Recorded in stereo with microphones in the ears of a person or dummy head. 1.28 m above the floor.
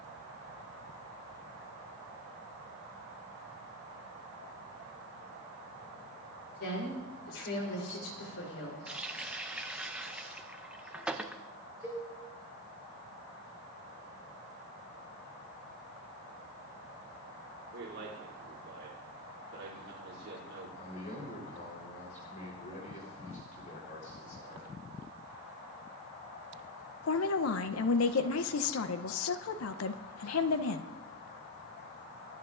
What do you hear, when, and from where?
6.6 s a woman speaking: 85° left, 4 m
8.9 s a running tap: 5° left (ahead or behind), 0.6 m
11.8 s a cowbell: 5° right (ahead or behind), 3 m
17.7 s a man speaking: 60° right (ahead or behind), 3 m
20.8 s a man speaking: 50° left (ahead or behind), 3.5 m
27.1 s a woman speaking: 90° left, 0.7 m